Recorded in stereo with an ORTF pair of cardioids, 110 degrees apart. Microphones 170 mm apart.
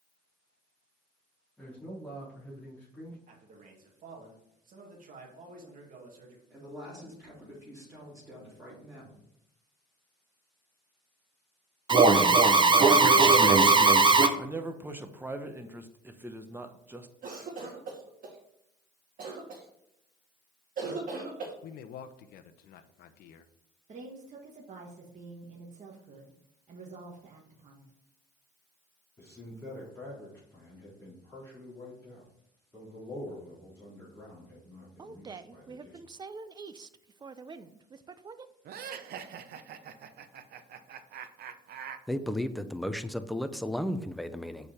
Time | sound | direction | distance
1.6 | a man speaking | 5° left | 3.5 m
3.3 | a man speaking | 50° right | 2.5 m
6.5 | a woman speaking | straight ahead | 4.5 m
11.9 | an alarm | 30° right | 0.9 m
14.4 | a man speaking | 15° right | 1.0 m
17.2 | a cough | 55° right | 2.5 m
21.6 | a man speaking | 65° left | 0.8 m
23.9 | a woman speaking | 45° right | 1.6 m
29.2 | a man speaking | 15° left | 4 m
35.0 | a woman speaking | 25° right | 0.6 m
38.6 | laughter | 65° right | 1.0 m
42.1 | a man speaking | straight ahead | 0.6 m